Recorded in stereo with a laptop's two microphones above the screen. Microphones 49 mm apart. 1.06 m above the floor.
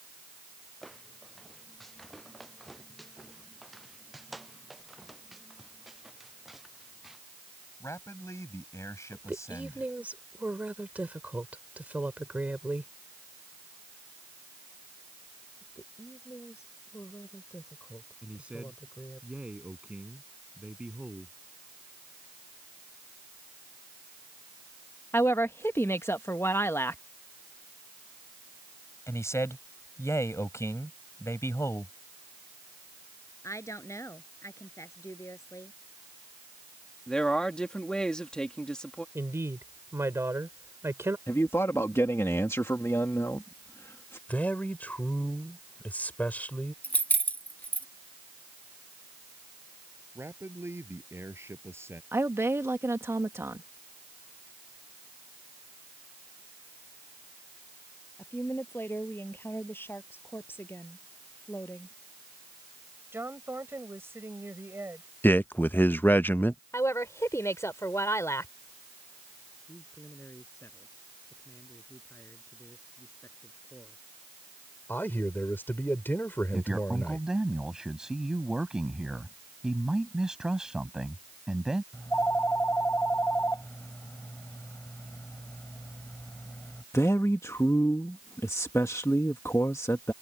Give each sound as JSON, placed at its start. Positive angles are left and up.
{"t": 0.8, "sound": "footsteps", "side_deg": 5}
{"t": 7.8, "sound": "a man speaking", "side_deg": 75}
{"t": 9.1, "sound": "a woman speaking", "side_deg": -30}
{"t": 15.6, "sound": "a woman speaking", "side_deg": 75}
{"t": 18.2, "sound": "a man speaking", "side_deg": -25}
{"t": 25.1, "sound": "a woman speaking", "side_deg": 60}
{"t": 29.1, "sound": "a man speaking", "side_deg": 70}
{"t": 33.4, "sound": "a woman speaking", "side_deg": 75}
{"t": 37.1, "sound": "a man speaking", "side_deg": 15}
{"t": 39.1, "sound": "a woman speaking", "side_deg": -60}
{"t": 41.3, "sound": "a man speaking", "side_deg": 65}
{"t": 44.3, "sound": "a man speaking", "side_deg": 30}
{"t": 46.8, "sound": "keys jangling", "side_deg": 30}
{"t": 50.1, "sound": "a man speaking", "side_deg": -55}
{"t": 52.1, "sound": "a woman speaking", "side_deg": -55}
{"t": 58.2, "sound": "a woman speaking", "side_deg": 50}
{"t": 63.1, "sound": "a woman speaking", "side_deg": -50}
{"t": 65.2, "sound": "a man speaking", "side_deg": 45}
{"t": 66.7, "sound": "a woman speaking", "side_deg": 70}
{"t": 69.7, "sound": "a man speaking", "side_deg": 55}
{"t": 74.9, "sound": "a man speaking", "side_deg": 45}
{"t": 76.5, "sound": "a man speaking", "side_deg": -10}
{"t": 81.9, "sound": "a phone ringing", "side_deg": 45}
{"t": 86.9, "sound": "a man speaking", "side_deg": 75}